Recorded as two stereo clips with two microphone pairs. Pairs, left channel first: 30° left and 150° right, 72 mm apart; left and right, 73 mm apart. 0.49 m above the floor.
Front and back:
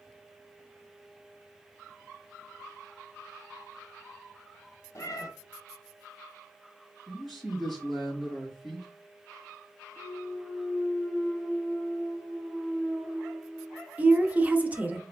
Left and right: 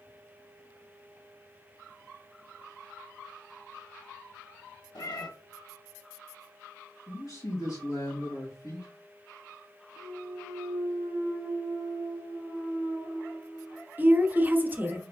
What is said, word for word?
Do you see this land at our feet? Here he hesitated.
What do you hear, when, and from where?
5.0 s a cat meowing: 75° left, 0.9 m
7.1 s a man speaking: 120° left, 3 m
10.0 s a clunk: 120° left, 2.5 m
14.0 s a woman speaking: 110° right, 0.7 m